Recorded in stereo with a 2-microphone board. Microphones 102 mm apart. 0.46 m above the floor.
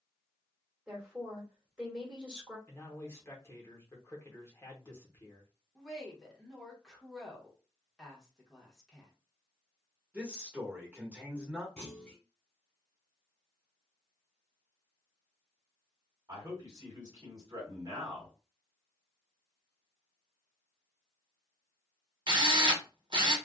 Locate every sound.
0.9 s a woman speaking: 10° right (ahead or behind), 1.3 m
2.7 s a man speaking: 25° left (ahead or behind), 0.9 m
5.8 s a woman speaking: centre (ahead or behind), 1.1 m
10.1 s a man speaking: 15° right (ahead or behind), 1.3 m
11.8 s a clunk: 10° left (ahead or behind), 1.0 m
16.3 s a man speaking: 40° right (ahead or behind), 1.7 m
22.3 s a drill: 50° right (ahead or behind), 0.8 m